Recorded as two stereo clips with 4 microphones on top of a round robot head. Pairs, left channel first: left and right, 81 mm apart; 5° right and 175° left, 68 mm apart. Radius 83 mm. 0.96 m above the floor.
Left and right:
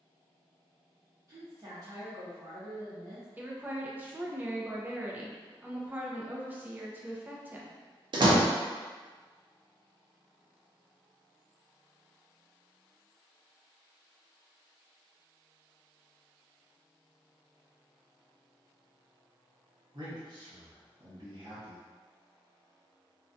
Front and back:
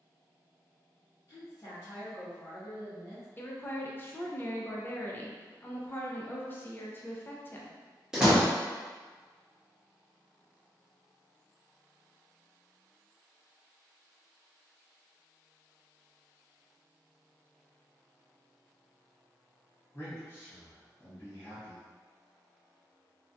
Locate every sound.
1.3 s a woman speaking: 40° right, 0.7 m
3.4 s a woman speaking: 40° right, 0.5 m
8.1 s a door slam: 105° right, 0.7 m
19.9 s a man speaking: 60° right, 1.0 m